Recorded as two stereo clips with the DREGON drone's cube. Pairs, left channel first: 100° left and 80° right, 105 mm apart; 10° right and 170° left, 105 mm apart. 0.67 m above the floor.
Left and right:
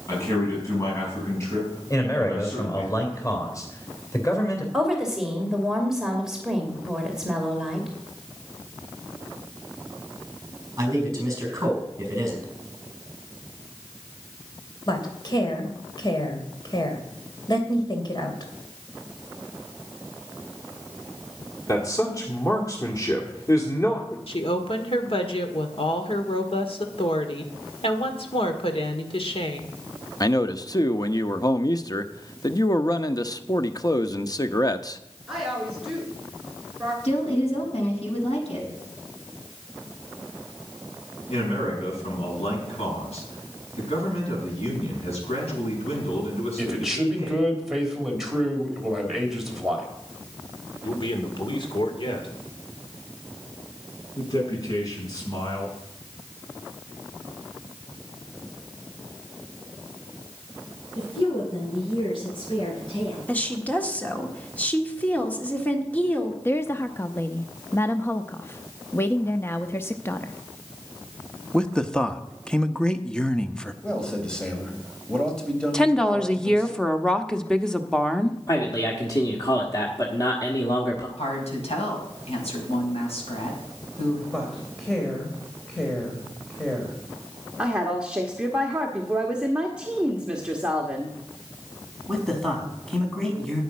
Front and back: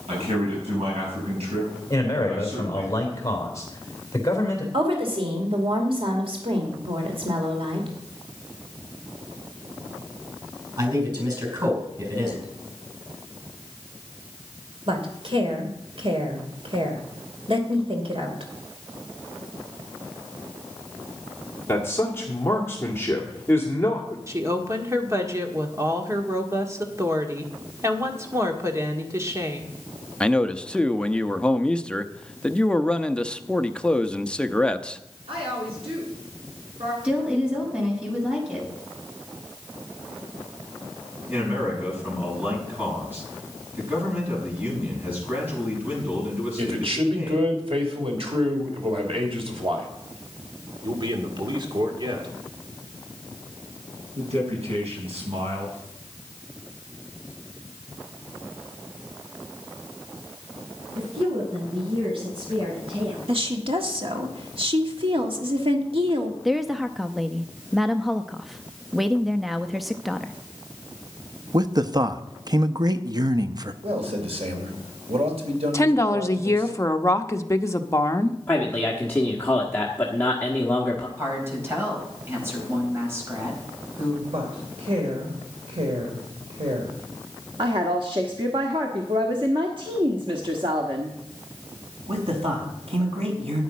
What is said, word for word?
I carried it through my African trip. In America, from a light cause. The government... Over the scene, the warm sun of spring poured its mellow light. I leave it to Mister Cope, if it isn't. But care, care, care. Let me think it out. That such marksmanship is not... She opened her budget with all her robust authority and once more put Annie to shame. I noticed, too, when you were home Easter, that you were running to sporty clothes and cigarettes. I always do. Still, it is open if you would like it. In America, from a light cause, the government of the Union has gradually dwindled into a... If it should be good, faithful, and true, it will have ages to fly. We'll be in the police court yet. The deputation smiled. A few of them the years had spared a tale. As she does so, she feels as if an eel... There is the Harkov lady, Madame Holocaust, waiting there now with her sick daughter. With the thought came a great yearning for... Well, said the sailor, what ought to be done... Ten dollars a year for a rock as big as a barn? Privately, I continue to call it that, but not any longer... Hard to tell, answered one muskrat, who... But care, care, care. I had all Shakespeare by heart before I was in my teens, Mister Salvin. With the thought came a great yearning.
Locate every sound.
0.1 s a man speaking: 160° left, 5 m
1.9 s a man speaking: 45° left, 3 m
4.7 s a woman speaking: 165° right, 2.5 m
10.8 s a man speaking: 140° right, 5 m
14.9 s a woman speaking: 145° left, 3 m
21.7 s a man speaking: 50° left, 2 m
24.3 s a woman speaking: 110° left, 1.7 m
30.2 s a man speaking: 65° left, 0.7 m
35.3 s a woman speaking: 165° right, 7 m
37.0 s a woman speaking: 90° left, 5.5 m
41.3 s a man speaking: 100° left, 6.5 m
46.6 s a man speaking: 165° right, 3 m
50.8 s a man speaking: 130° left, 1.9 m
54.2 s a man speaking: 155° left, 5 m
61.0 s a woman speaking: 145° left, 7 m
63.3 s a woman speaking: 170° left, 1.8 m
66.5 s a woman speaking: 80° left, 0.5 m
71.5 s a man speaking: 175° left, 0.7 m
73.8 s a man speaking: 175° right, 3 m
75.7 s a woman speaking: 25° left, 0.9 m
78.5 s a man speaking: 55° left, 1.4 m
81.2 s a woman speaking: 105° left, 4.5 m
84.3 s a woman speaking: 175° right, 2.5 m
87.6 s a woman speaking: 160° right, 1.3 m
92.1 s a man speaking: 175° right, 4 m